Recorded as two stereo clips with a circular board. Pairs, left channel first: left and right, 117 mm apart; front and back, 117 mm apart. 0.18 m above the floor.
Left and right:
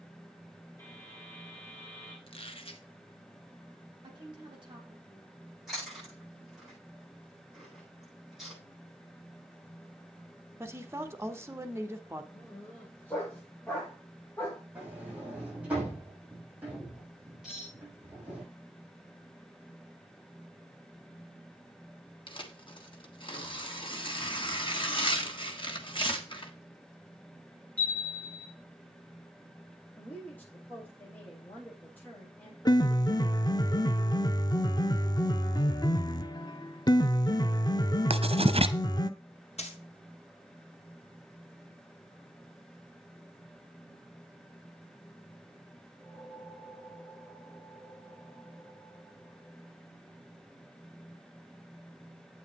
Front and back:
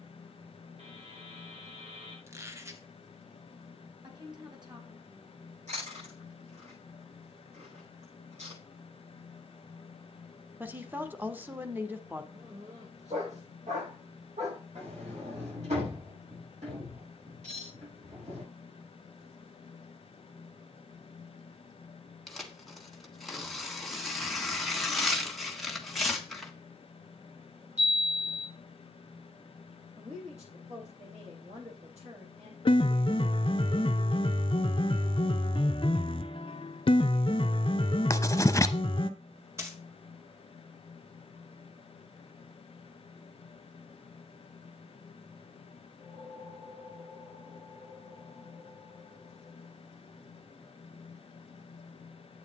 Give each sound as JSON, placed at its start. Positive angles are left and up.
{"t": 0.8, "sound": "a buzzer", "azimuth_deg": 160, "distance_m": 2.5}
{"t": 2.3, "sound": "a squeak", "azimuth_deg": 120, "distance_m": 1.3}
{"t": 4.0, "sound": "a woman speaking", "azimuth_deg": -135, "distance_m": 3.5}
{"t": 5.7, "sound": "chewing", "azimuth_deg": -175, "distance_m": 9.0}
{"t": 10.6, "sound": "a woman speaking", "azimuth_deg": -125, "distance_m": 1.1}
{"t": 12.3, "sound": "a dog barking", "azimuth_deg": 165, "distance_m": 5.0}
{"t": 14.8, "sound": "a sliding door", "azimuth_deg": -170, "distance_m": 6.5}
{"t": 17.4, "sound": "cutlery clinking", "azimuth_deg": -175, "distance_m": 8.5}
{"t": 22.3, "sound": "tearing paper", "azimuth_deg": 90, "distance_m": 1.6}
{"t": 27.8, "sound": "a chime", "azimuth_deg": 170, "distance_m": 6.0}
{"t": 30.0, "sound": "a woman speaking", "azimuth_deg": 165, "distance_m": 7.0}
{"t": 32.6, "sound": "a piano", "azimuth_deg": 35, "distance_m": 0.7}
{"t": 38.1, "sound": "writing", "azimuth_deg": -65, "distance_m": 0.7}
{"t": 39.6, "sound": "a dropped coin", "azimuth_deg": 115, "distance_m": 1.7}
{"t": 46.0, "sound": "a whoosh", "azimuth_deg": 175, "distance_m": 8.0}